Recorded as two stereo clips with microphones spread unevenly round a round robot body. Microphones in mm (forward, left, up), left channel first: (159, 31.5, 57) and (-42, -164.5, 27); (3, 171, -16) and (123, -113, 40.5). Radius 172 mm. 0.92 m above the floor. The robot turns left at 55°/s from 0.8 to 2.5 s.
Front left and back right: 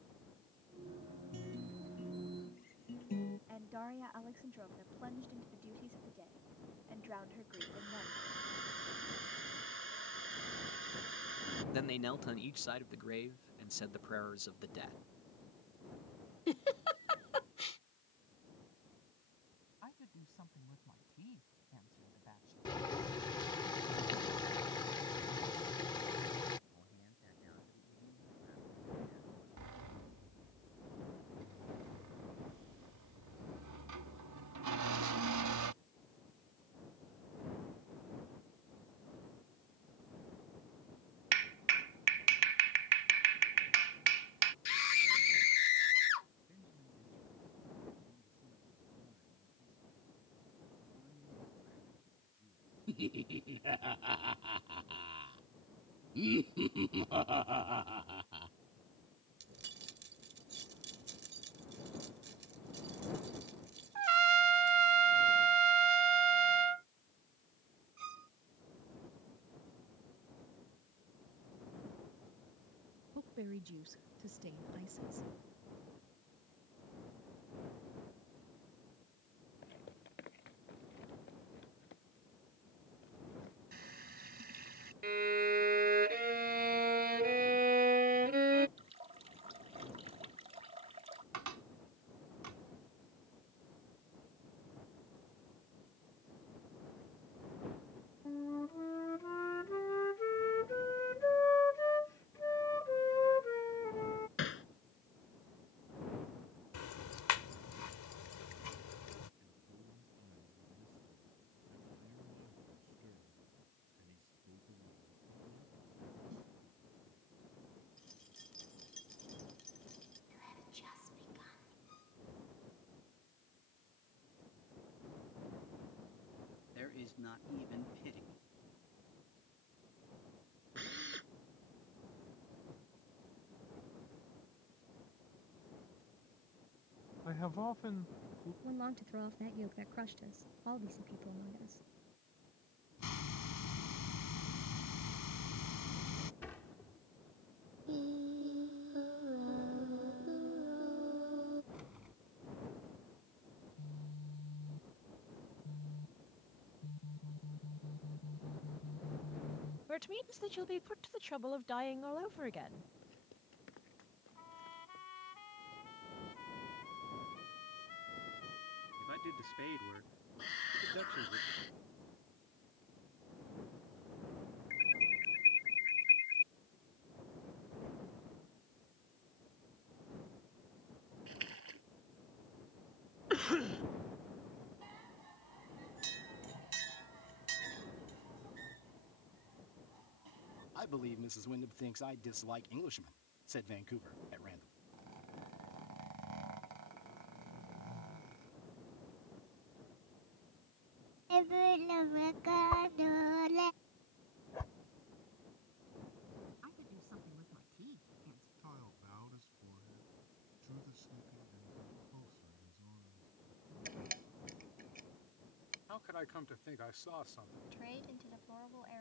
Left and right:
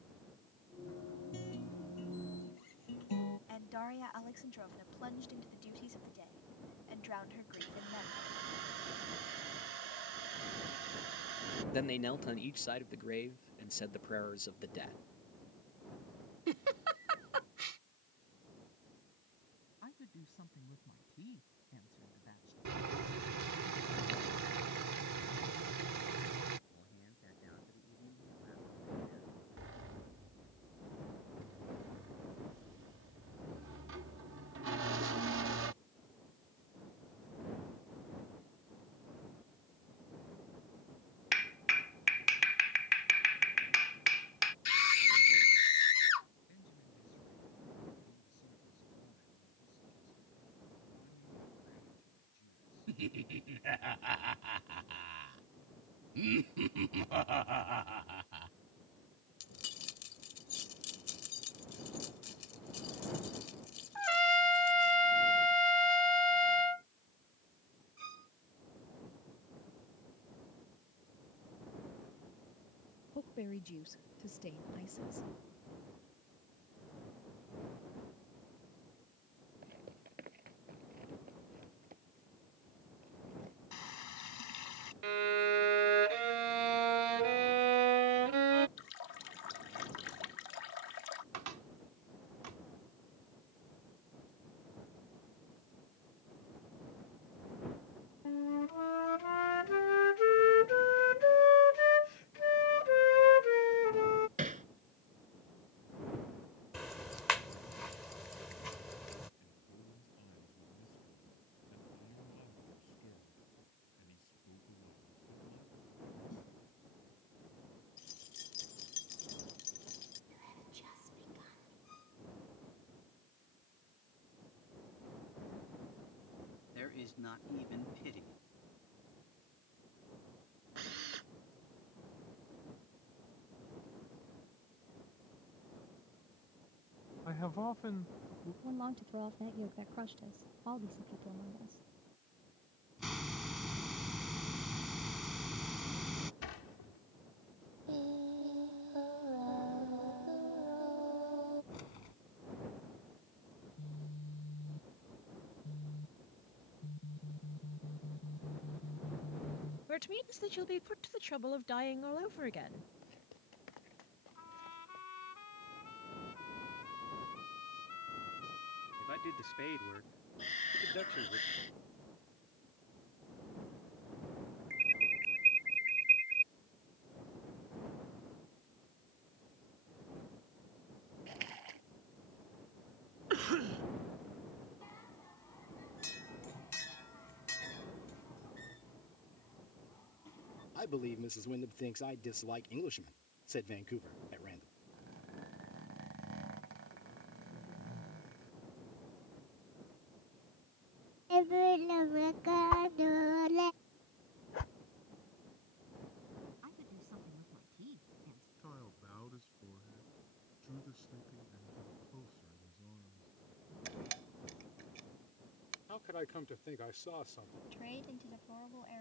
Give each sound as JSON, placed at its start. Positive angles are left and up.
{"t": 1.3, "sound": "a guitar", "azimuth_deg": 175}
{"t": 3.5, "sound": "a woman speaking", "azimuth_deg": 140}
{"t": 7.5, "sound": "a hair dryer", "azimuth_deg": -90}
{"t": 11.7, "sound": "a man speaking", "azimuth_deg": 65}
{"t": 16.5, "sound": "a giggle", "azimuth_deg": -25}
{"t": 19.8, "sound": "a woman speaking", "azimuth_deg": 55}
{"t": 22.6, "sound": "boiling", "azimuth_deg": -30}
{"t": 26.7, "sound": "a man speaking", "azimuth_deg": 60}
{"t": 29.6, "sound": "a sliding door", "azimuth_deg": -125}
{"t": 41.3, "sound": "a clap", "azimuth_deg": -155}
{"t": 44.6, "sound": "a scream", "azimuth_deg": 85}
{"t": 46.5, "sound": "a man speaking", "azimuth_deg": 140}
{"t": 52.9, "sound": "laughter", "azimuth_deg": -65}
{"t": 59.4, "sound": "keys jangling", "azimuth_deg": 165}
{"t": 64.0, "sound": "a trumpet", "azimuth_deg": -160}
{"t": 68.0, "sound": "a violin", "azimuth_deg": -125}
{"t": 73.1, "sound": "a woman speaking", "azimuth_deg": 175}
{"t": 79.6, "sound": "footsteps", "azimuth_deg": -10}
{"t": 83.7, "sound": "a running tap", "azimuth_deg": 160}
{"t": 85.0, "sound": "a violin", "azimuth_deg": -75}
{"t": 88.8, "sound": "a running tap", "azimuth_deg": 150}
{"t": 91.3, "sound": "a cupboard door", "azimuth_deg": -115}
{"t": 98.2, "sound": "a flute", "azimuth_deg": 125}
{"t": 104.4, "sound": "hammering", "azimuth_deg": 0}
{"t": 106.7, "sound": "ticking", "azimuth_deg": 25}
{"t": 109.4, "sound": "a man speaking", "azimuth_deg": 165}
{"t": 116.3, "sound": "a snare drum", "azimuth_deg": -175}
{"t": 118.0, "sound": "keys jangling", "azimuth_deg": 130}
{"t": 120.3, "sound": "whispering", "azimuth_deg": -45}
{"t": 121.8, "sound": "a violin", "azimuth_deg": 85}
{"t": 126.8, "sound": "a man speaking", "azimuth_deg": 90}
{"t": 130.8, "sound": "a drill", "azimuth_deg": -85}
{"t": 137.2, "sound": "a man speaking", "azimuth_deg": 120}
{"t": 138.6, "sound": "a woman speaking", "azimuth_deg": -145}
{"t": 143.0, "sound": "a hiss", "azimuth_deg": 20}
{"t": 146.4, "sound": "a sliding door", "azimuth_deg": 130}
{"t": 147.9, "sound": "singing", "azimuth_deg": -90}
{"t": 151.7, "sound": "keys jangling", "azimuth_deg": 135}
{"t": 153.6, "sound": "a phone buzzing", "azimuth_deg": 60}
{"t": 159.9, "sound": "a woman speaking", "azimuth_deg": 140}
{"t": 163.0, "sound": "footsteps", "azimuth_deg": 100}
{"t": 164.3, "sound": "a trumpet", "azimuth_deg": 75}
{"t": 169.0, "sound": "a man speaking", "azimuth_deg": 170}
{"t": 170.4, "sound": "a shout", "azimuth_deg": 45}
{"t": 174.7, "sound": "an alarm", "azimuth_deg": 0}
{"t": 181.3, "sound": "a splash", "azimuth_deg": -95}
{"t": 183.3, "sound": "a cough", "azimuth_deg": -60}
{"t": 184.8, "sound": "a bell", "azimuth_deg": -165}
{"t": 190.8, "sound": "a man speaking", "azimuth_deg": 50}
{"t": 194.9, "sound": "a zipper", "azimuth_deg": -125}
{"t": 201.3, "sound": "singing", "azimuth_deg": -120}
{"t": 202.7, "sound": "a whoosh", "azimuth_deg": 100}
{"t": 206.6, "sound": "a woman speaking", "azimuth_deg": -105}
{"t": 208.6, "sound": "a man speaking", "azimuth_deg": -160}
{"t": 213.8, "sound": "a camera shutter", "azimuth_deg": -75}
{"t": 215.9, "sound": "a man speaking", "azimuth_deg": 50}
{"t": 217.7, "sound": "a woman speaking", "azimuth_deg": 45}